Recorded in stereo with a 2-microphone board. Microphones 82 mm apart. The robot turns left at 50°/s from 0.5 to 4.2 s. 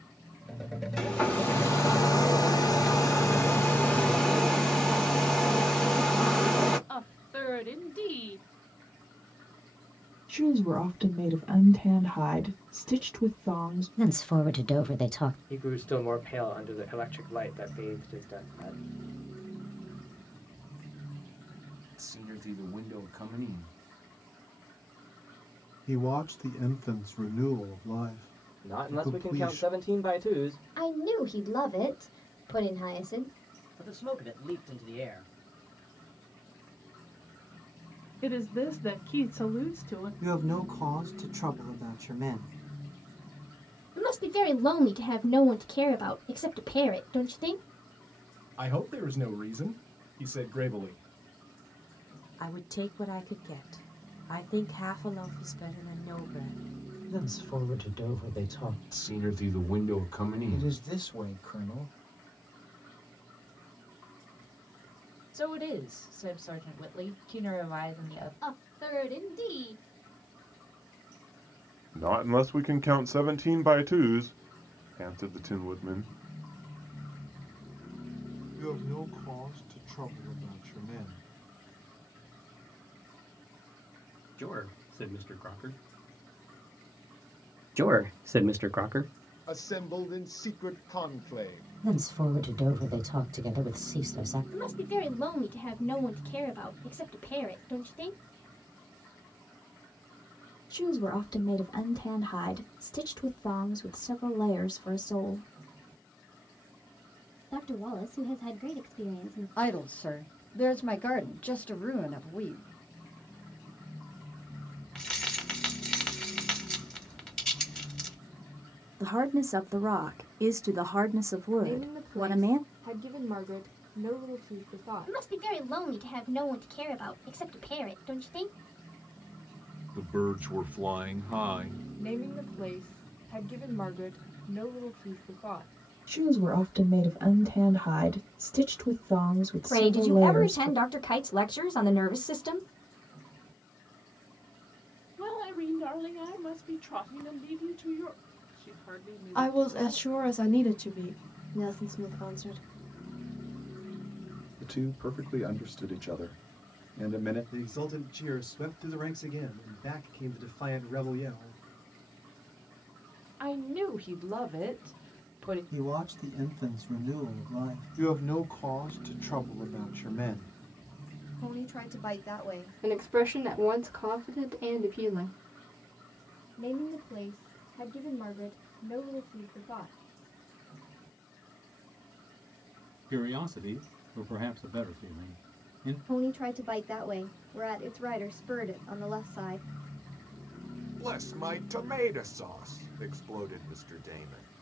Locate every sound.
1.0 s a hair dryer: 170° left, 1.0 m; by 6.8 s 10° left, 1.0 m
6.9 s a woman speaking: 20° left (ahead or behind), 0.8 m
10.3 s a woman speaking: 5° right (ahead or behind), 1.1 m
14.0 s a woman speaking: 10° left (ahead or behind), 0.6 m
15.5 s a man speaking: 20° left (ahead or behind), 0.9 m
22.0 s a man speaking: 40° right (ahead or behind), 0.9 m
25.9 s a man speaking: 35° left (ahead or behind), 0.8 m
28.6 s a man speaking: 50° left (ahead or behind), 1.2 m
30.8 s a woman speaking: 55° left (ahead or behind), 0.9 m
33.8 s a man speaking: 5° left (ahead or behind), 0.8 m
38.2 s a woman speaking: 30° left (ahead or behind), 0.8 m
40.2 s a man speaking: 40° right (ahead or behind), 1.2 m
44.0 s a woman speaking: 65° left (ahead or behind), 0.8 m
48.6 s a man speaking: 25° right (ahead or behind), 1.0 m
52.4 s a woman speaking: 50° left (ahead or behind), 0.7 m
57.1 s a woman speaking: 55° left (ahead or behind), 1.6 m
58.9 s a man speaking: 50° left (ahead or behind), 1.7 m
60.5 s a man speaking: 70° left (ahead or behind), 1.2 m
65.3 s a woman speaking: 60° left (ahead or behind), 1.5 m
68.4 s a woman speaking: 35° left (ahead or behind), 0.9 m
72.0 s a man speaking: 35° right (ahead or behind), 0.6 m
78.6 s a man speaking: 10° left (ahead or behind), 1.5 m
84.4 s a man speaking: 30° left (ahead or behind), 1.1 m
87.8 s a man speaking: 35° right (ahead or behind), 0.6 m
89.5 s a man speaking: 50° left (ahead or behind), 0.5 m
91.8 s a woman speaking: 40° right (ahead or behind), 1.1 m
94.5 s a woman speaking: 20° left (ahead or behind), 0.8 m
100.7 s a woman speaking: 55° left (ahead or behind), 1.7 m
107.5 s a woman speaking: 20° left (ahead or behind), 1.7 m
109.6 s a woman speaking: 20° left (ahead or behind), 0.8 m
115.0 s keys jangling: 10° left (ahead or behind), 1.0 m
119.0 s a woman speaking: 40° right (ahead or behind), 0.6 m
121.6 s a woman speaking: 50° right (ahead or behind), 0.6 m
125.1 s a woman speaking: 20° left (ahead or behind), 1.5 m
129.9 s a man speaking: 20° right (ahead or behind), 0.6 m
132.0 s a woman speaking: 15° left (ahead or behind), 1.1 m
136.1 s a woman speaking: 25° right (ahead or behind), 1.0 m
139.7 s a woman speaking: 70° left (ahead or behind), 1.0 m
145.2 s a woman speaking: 10° left (ahead or behind), 0.9 m
149.3 s a woman speaking: 15° left (ahead or behind), 0.8 m
154.6 s a man speaking: centre (ahead or behind), 1.3 m
157.5 s a man speaking: 60° left (ahead or behind), 1.7 m
163.4 s a woman speaking: 15° right (ahead or behind), 0.9 m
165.7 s a man speaking: 50° right (ahead or behind), 1.3 m
168.0 s a man speaking: 25° left (ahead or behind), 0.7 m
171.4 s a woman speaking: 35° left (ahead or behind), 1.0 m
172.8 s a woman speaking: 25° right (ahead or behind), 0.9 m
176.6 s a woman speaking: 45° left (ahead or behind), 1.1 m
183.1 s a man speaking: 50° right (ahead or behind), 1.2 m
186.1 s a woman speaking: 15° right (ahead or behind), 1.0 m
191.0 s a man speaking: 40° right (ahead or behind), 0.7 m